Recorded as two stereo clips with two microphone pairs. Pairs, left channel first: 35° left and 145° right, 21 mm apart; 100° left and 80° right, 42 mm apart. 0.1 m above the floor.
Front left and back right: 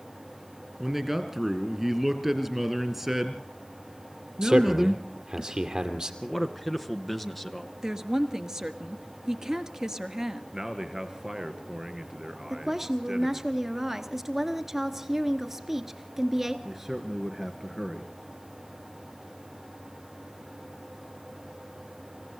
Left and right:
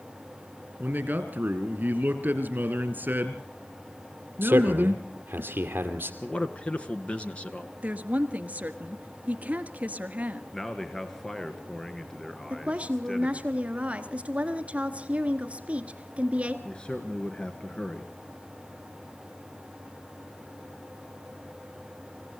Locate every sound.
0.8 s a man speaking: 75° right, 2 m
4.4 s a man speaking: 105° right, 2.5 m
6.2 s a man speaking: 125° left, 1.2 m
7.8 s a woman speaking: 105° right, 1.4 m
10.5 s a man speaking: straight behind, 1.5 m
12.5 s a woman speaking: 85° right, 1.4 m
16.6 s a man speaking: 155° left, 1.5 m